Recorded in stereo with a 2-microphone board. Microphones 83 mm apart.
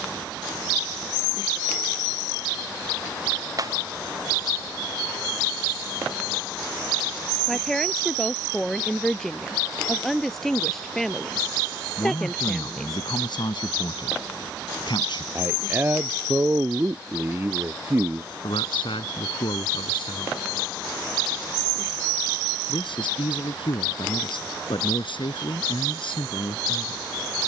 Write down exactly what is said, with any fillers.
My parents were both born in Virginia, of undistinguished families. Second families. The Commissar's reporter. Caption. I absolutely refuse to go outside to the flow of the sound. This is easily cured by medicine, but more safely and simply with anger.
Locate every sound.
3.6 s breaking glass: 45° right (ahead or behind)
7.5 s a woman speaking: 5° left (ahead or behind)
12.0 s a man speaking: 65° left (ahead or behind)
15.3 s a man speaking: 25° right (ahead or behind)
18.4 s a man speaking: 85° left
22.7 s a man speaking: 80° left